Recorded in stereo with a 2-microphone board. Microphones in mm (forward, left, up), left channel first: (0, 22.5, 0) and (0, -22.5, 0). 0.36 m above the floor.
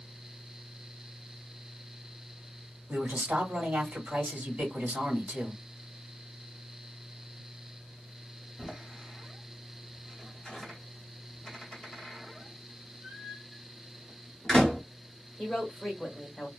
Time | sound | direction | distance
2.9 | a man speaking | 40° right (ahead or behind) | 1.5 m
8.6 | a door slam | 10° left (ahead or behind) | 0.9 m
15.4 | a woman speaking | 15° left (ahead or behind) | 1.5 m